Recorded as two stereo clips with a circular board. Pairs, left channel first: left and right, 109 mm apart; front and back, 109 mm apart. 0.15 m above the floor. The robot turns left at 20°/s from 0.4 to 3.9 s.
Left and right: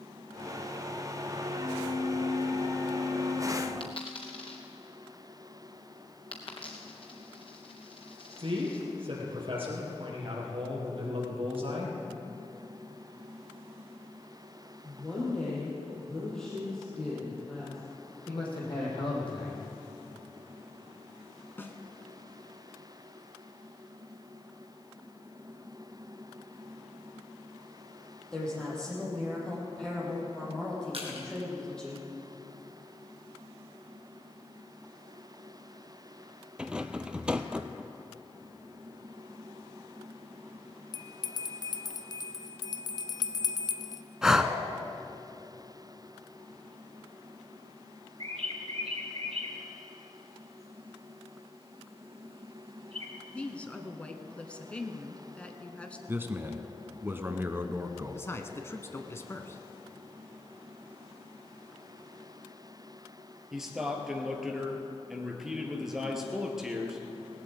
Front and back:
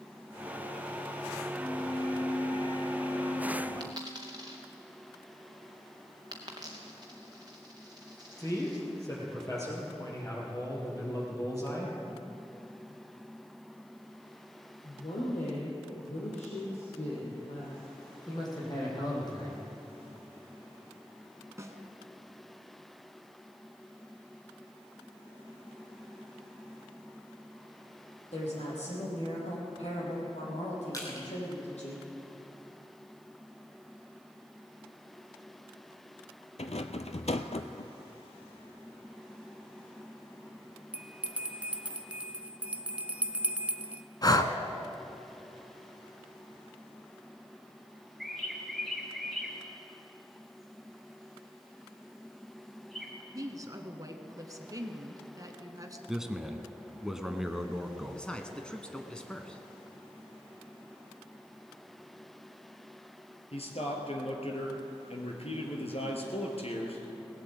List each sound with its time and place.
1.5 s a flute: 60° left, 1.9 m; by 3.7 s 15° left, 1.9 m
3.8 s a dropped coin: 130° left, 3 m; by 8.8 s 125° left, 3 m
8.4 s a man speaking: 55° right, 4.5 m
14.8 s a woman speaking: 5° left, 4 m
18.3 s a man speaking: 50° left, 5 m
21.6 s a snare drum: 145° left, 1.4 m
28.3 s a woman speaking: 10° left, 5.5 m
30.9 s crushing: 60° right, 3.5 m
36.6 s a rattle: 10° right, 0.7 m
40.9 s a bell: 110° left, 0.7 m
44.2 s breathing: 10° right, 0.8 m
48.2 s a bird: 90° right, 2 m
53.4 s a woman speaking: 160° left, 1.2 m
56.1 s a man speaking: 100° right, 1.0 m
58.1 s a man speaking: 70° left, 1.1 m
63.5 s a man speaking: 5° right, 2.5 m